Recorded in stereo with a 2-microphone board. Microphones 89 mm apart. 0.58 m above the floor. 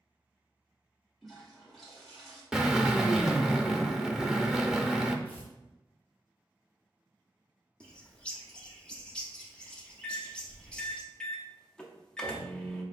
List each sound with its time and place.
1.2 s a toilet flushing: centre (ahead or behind), 1.7 m
2.5 s a drill: 5° right (ahead or behind), 0.5 m
5.2 s tearing paper: 15° left (ahead or behind), 2 m
7.8 s a bird: 10° left (ahead or behind), 0.7 m
10.0 s a microwave: 10° left (ahead or behind), 0.6 m